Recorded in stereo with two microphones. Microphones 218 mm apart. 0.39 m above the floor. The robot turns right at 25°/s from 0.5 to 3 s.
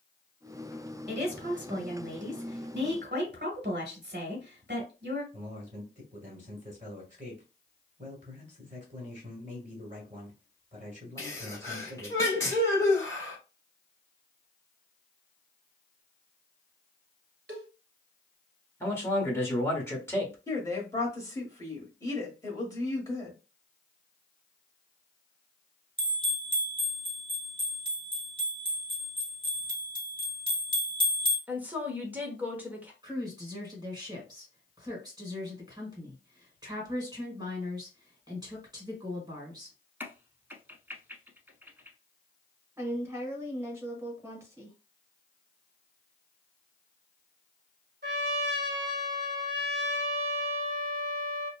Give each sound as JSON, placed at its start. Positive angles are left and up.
{"t": 1.1, "sound": "a woman speaking", "azimuth_deg": -115, "distance_m": 1.3}
{"t": 5.3, "sound": "a man speaking", "side_deg": -35, "distance_m": 1.7}
{"t": 11.2, "sound": "a sneeze", "side_deg": 15, "distance_m": 2.0}
{"t": 17.5, "sound": "a cowbell", "side_deg": -85, "distance_m": 1.0}
{"t": 18.8, "sound": "a man speaking", "side_deg": 10, "distance_m": 1.2}
{"t": 20.5, "sound": "a woman speaking", "side_deg": 15, "distance_m": 1.3}
{"t": 26.0, "sound": "a bell", "side_deg": -25, "distance_m": 1.0}
{"t": 31.5, "sound": "a woman speaking", "side_deg": -10, "distance_m": 0.8}
{"t": 33.0, "sound": "a woman speaking", "side_deg": -20, "distance_m": 1.4}
{"t": 40.0, "sound": "a crack", "side_deg": -10, "distance_m": 0.6}
{"t": 42.8, "sound": "a woman speaking", "side_deg": -10, "distance_m": 1.4}
{"t": 48.0, "sound": "a trumpet", "side_deg": -50, "distance_m": 0.8}